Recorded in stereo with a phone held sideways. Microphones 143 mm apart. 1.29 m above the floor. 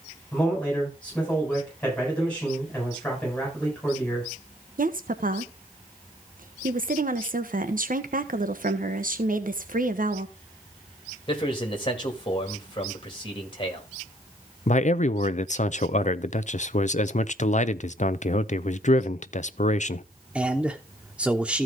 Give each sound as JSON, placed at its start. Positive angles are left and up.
{"t": 0.3, "sound": "a man speaking", "side_deg": 10, "distance_m": 8.5}
{"t": 4.8, "sound": "a woman speaking", "side_deg": -75, "distance_m": 0.9}
{"t": 11.3, "sound": "a man speaking", "side_deg": 35, "distance_m": 2.5}
{"t": 14.7, "sound": "a man speaking", "side_deg": 55, "distance_m": 0.5}
{"t": 20.4, "sound": "a man speaking", "side_deg": -5, "distance_m": 0.9}